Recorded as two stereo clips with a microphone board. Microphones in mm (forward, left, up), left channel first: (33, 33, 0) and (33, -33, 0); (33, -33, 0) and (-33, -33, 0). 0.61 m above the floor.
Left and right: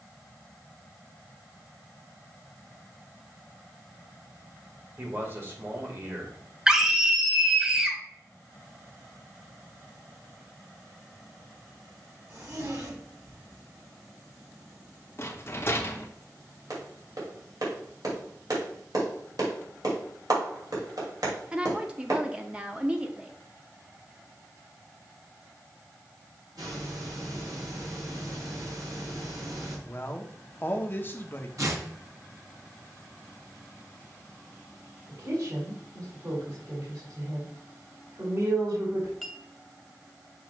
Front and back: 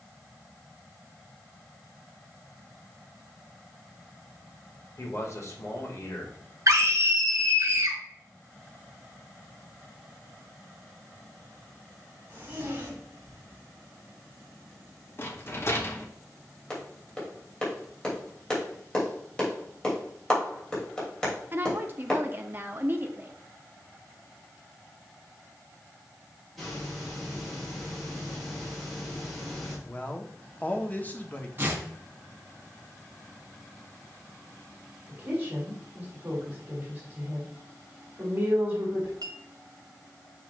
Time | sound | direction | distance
5.0 | a man speaking | 40° right | 2 m
6.7 | a scream | 165° right | 1.5 m
12.3 | a zipper | 125° right | 3 m
15.2 | a rattle | 45° left | 1.0 m
16.7 | a clap | 75° right | 2.5 m
21.5 | a woman speaking | 150° right | 0.7 m
26.5 | a hiss | 85° right | 3.5 m
29.9 | a man speaking | 50° left | 0.9 m
31.6 | tearing paper | 125° right | 1.7 m
35.1 | a woman speaking | 120° right | 3.5 m
39.2 | a clink | 175° right | 1.2 m